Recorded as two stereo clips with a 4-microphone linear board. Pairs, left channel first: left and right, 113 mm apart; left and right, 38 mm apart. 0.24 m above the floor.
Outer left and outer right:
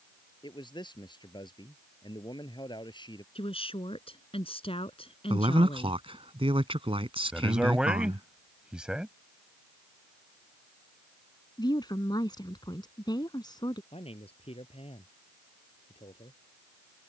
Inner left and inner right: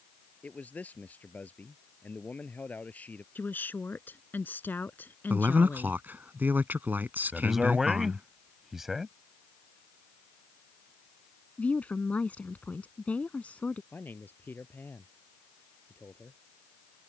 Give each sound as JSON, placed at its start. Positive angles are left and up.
{"t": 0.4, "sound": "a man speaking", "side_deg": 45}
{"t": 3.4, "sound": "a woman speaking", "side_deg": 55}
{"t": 5.3, "sound": "a man speaking", "side_deg": -55}
{"t": 7.3, "sound": "a man speaking", "side_deg": -10}
{"t": 11.6, "sound": "a woman speaking", "side_deg": 40}
{"t": 13.9, "sound": "a man speaking", "side_deg": 60}